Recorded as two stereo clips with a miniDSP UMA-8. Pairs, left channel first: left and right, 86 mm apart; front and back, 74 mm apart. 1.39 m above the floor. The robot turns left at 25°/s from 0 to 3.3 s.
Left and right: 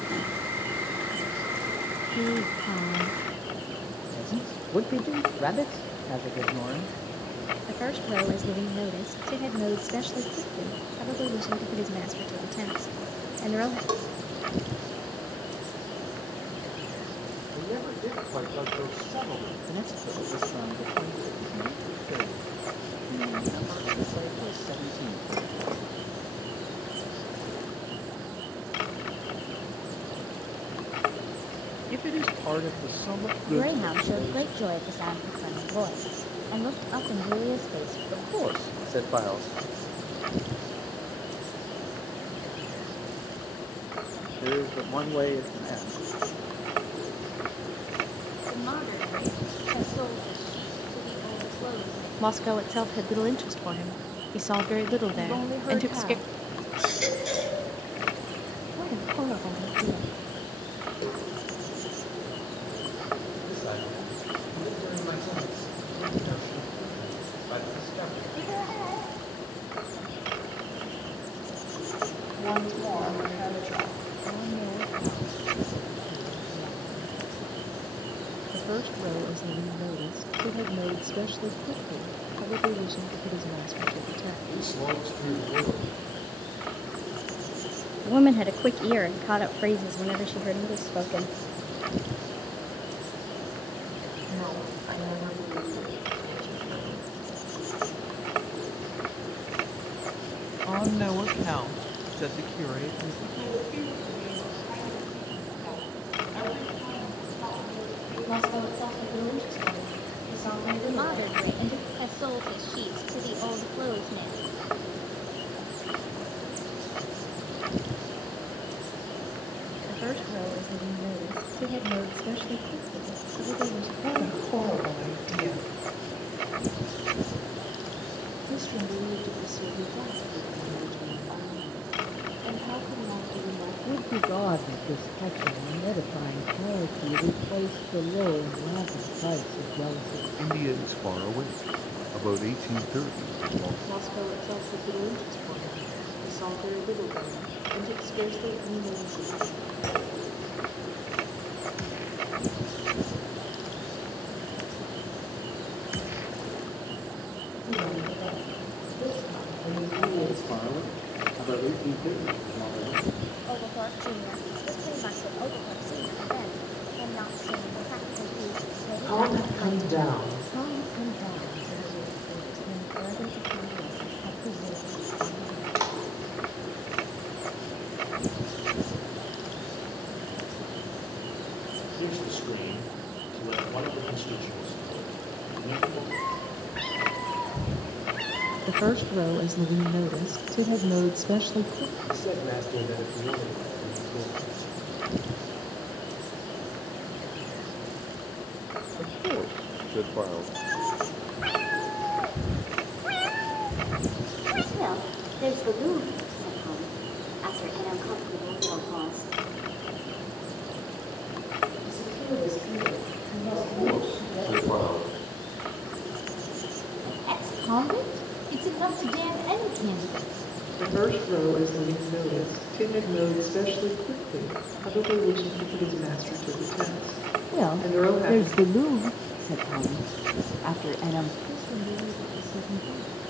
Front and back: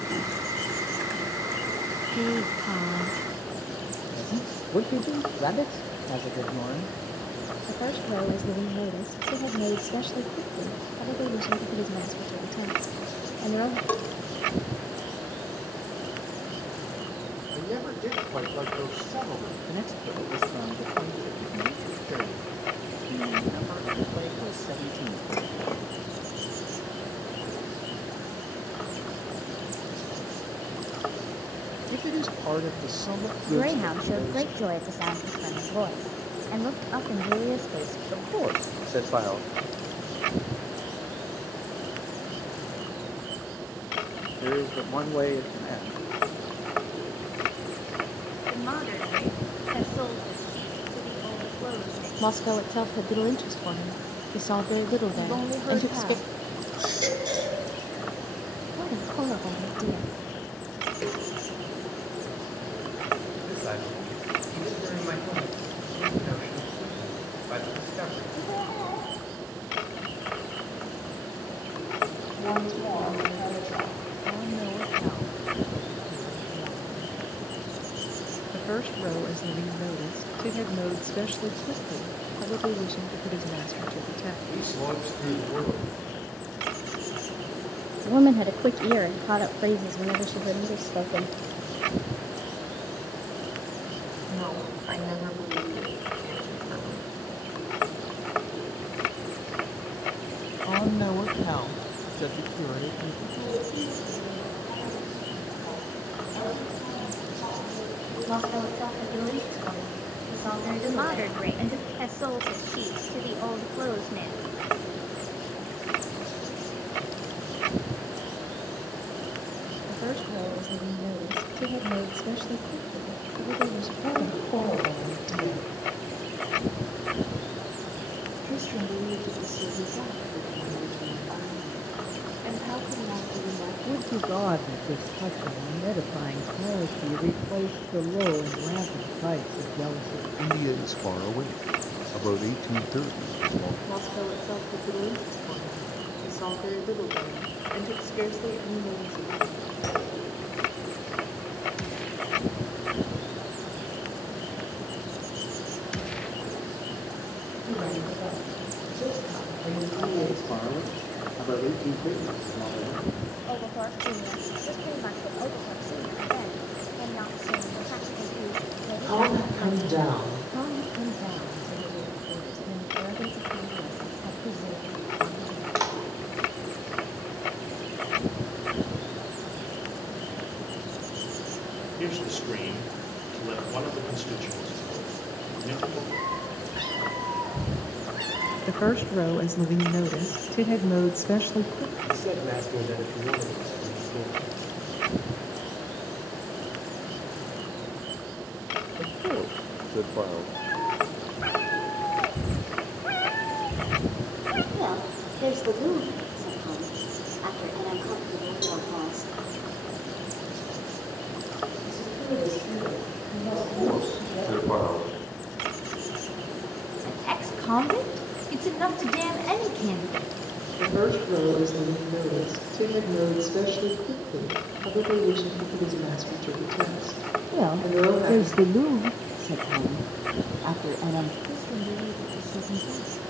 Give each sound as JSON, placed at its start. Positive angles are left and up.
{"t": 2.1, "sound": "a woman speaking", "azimuth_deg": 110, "distance_m": 0.7}
{"t": 4.2, "sound": "a man speaking", "azimuth_deg": 15, "distance_m": 1.2}
{"t": 7.7, "sound": "a woman speaking", "azimuth_deg": -5, "distance_m": 1.3}
{"t": 13.9, "sound": "a bell", "azimuth_deg": -65, "distance_m": 1.9}
{"t": 17.5, "sound": "a man speaking", "azimuth_deg": -135, "distance_m": 4.0}
{"t": 19.7, "sound": "a man speaking", "azimuth_deg": -135, "distance_m": 1.4}
{"t": 25.3, "sound": "dishes clattering", "azimuth_deg": -45, "distance_m": 0.7}
{"t": 31.9, "sound": "a man speaking", "azimuth_deg": -160, "distance_m": 1.2}
{"t": 33.5, "sound": "a woman speaking", "azimuth_deg": -130, "distance_m": 1.1}
{"t": 38.1, "sound": "a man speaking", "azimuth_deg": -135, "distance_m": 0.9}
{"t": 44.4, "sound": "a man speaking", "azimuth_deg": 45, "distance_m": 1.1}
{"t": 48.5, "sound": "a woman speaking", "azimuth_deg": 60, "distance_m": 2.0}
{"t": 52.2, "sound": "a woman speaking", "azimuth_deg": -10, "distance_m": 0.6}
{"t": 55.1, "sound": "a woman speaking", "azimuth_deg": -145, "distance_m": 1.2}
{"t": 56.8, "sound": "a baby crying", "azimuth_deg": -175, "distance_m": 5.5}
{"t": 58.8, "sound": "a woman speaking", "azimuth_deg": -140, "distance_m": 2.0}
{"t": 61.0, "sound": "a snare drum", "azimuth_deg": 95, "distance_m": 4.5}
{"t": 63.5, "sound": "a man speaking", "azimuth_deg": 110, "distance_m": 7.0}
{"t": 68.3, "sound": "laughter", "azimuth_deg": 15, "distance_m": 3.0}
{"t": 72.4, "sound": "a woman speaking", "azimuth_deg": 15, "distance_m": 8.0}
{"t": 74.2, "sound": "a woman speaking", "azimuth_deg": 85, "distance_m": 1.0}
{"t": 78.5, "sound": "a woman speaking", "azimuth_deg": -75, "distance_m": 0.8}
{"t": 84.5, "sound": "a man speaking", "azimuth_deg": 70, "distance_m": 5.5}
{"t": 88.0, "sound": "a woman speaking", "azimuth_deg": -170, "distance_m": 0.5}
{"t": 94.3, "sound": "a woman speaking", "azimuth_deg": -120, "distance_m": 5.5}
{"t": 100.7, "sound": "a woman speaking", "azimuth_deg": 5, "distance_m": 1.1}
{"t": 103.2, "sound": "a woman speaking", "azimuth_deg": 10, "distance_m": 8.0}
{"t": 108.3, "sound": "a woman speaking", "azimuth_deg": 115, "distance_m": 8.5}
{"t": 110.8, "sound": "a woman speaking", "azimuth_deg": -120, "distance_m": 1.4}
{"t": 119.9, "sound": "a woman speaking", "azimuth_deg": -165, "distance_m": 2.5}
{"t": 124.0, "sound": "a woman speaking", "azimuth_deg": 15, "distance_m": 7.5}
{"t": 128.4, "sound": "a woman speaking", "azimuth_deg": -125, "distance_m": 4.5}
{"t": 133.8, "sound": "a man speaking", "azimuth_deg": 110, "distance_m": 1.1}
{"t": 140.4, "sound": "a man speaking", "azimuth_deg": -30, "distance_m": 0.5}
{"t": 143.9, "sound": "a woman speaking", "azimuth_deg": -50, "distance_m": 3.0}
{"t": 149.8, "sound": "a clunk", "azimuth_deg": 35, "distance_m": 4.5}
{"t": 151.8, "sound": "a gunshot", "azimuth_deg": -65, "distance_m": 0.7}
{"t": 157.7, "sound": "a woman speaking", "azimuth_deg": 110, "distance_m": 9.5}
{"t": 159.9, "sound": "a man speaking", "azimuth_deg": 50, "distance_m": 4.5}
{"t": 163.5, "sound": "a woman speaking", "azimuth_deg": 40, "distance_m": 1.4}
{"t": 169.1, "sound": "a woman speaking", "azimuth_deg": 150, "distance_m": 6.0}
{"t": 170.5, "sound": "a woman speaking", "azimuth_deg": 135, "distance_m": 2.5}
{"t": 175.8, "sound": "a clap", "azimuth_deg": -140, "distance_m": 3.5}
{"t": 182.0, "sound": "a man speaking", "azimuth_deg": 90, "distance_m": 5.0}
{"t": 186.1, "sound": "a cat meowing", "azimuth_deg": 170, "distance_m": 3.5}
{"t": 188.7, "sound": "a woman speaking", "azimuth_deg": -55, "distance_m": 2.0}
{"t": 192.1, "sound": "a man speaking", "azimuth_deg": 135, "distance_m": 4.0}
{"t": 199.0, "sound": "a man speaking", "azimuth_deg": -160, "distance_m": 0.7}
{"t": 200.6, "sound": "a cat meowing", "azimuth_deg": 0, "distance_m": 1.4}
{"t": 204.8, "sound": "a woman speaking", "azimuth_deg": -165, "distance_m": 4.0}
{"t": 208.6, "sound": "a cowbell", "azimuth_deg": 0, "distance_m": 4.5}
{"t": 211.9, "sound": "a woman speaking", "azimuth_deg": 35, "distance_m": 8.0}
{"t": 213.5, "sound": "a man speaking", "azimuth_deg": 75, "distance_m": 8.5}
{"t": 217.1, "sound": "a woman speaking", "azimuth_deg": -80, "distance_m": 2.5}
{"t": 220.8, "sound": "a woman speaking", "azimuth_deg": 165, "distance_m": 4.0}
{"t": 227.5, "sound": "a woman speaking", "azimuth_deg": 160, "distance_m": 1.0}
{"t": 231.4, "sound": "a woman speaking", "azimuth_deg": -125, "distance_m": 1.5}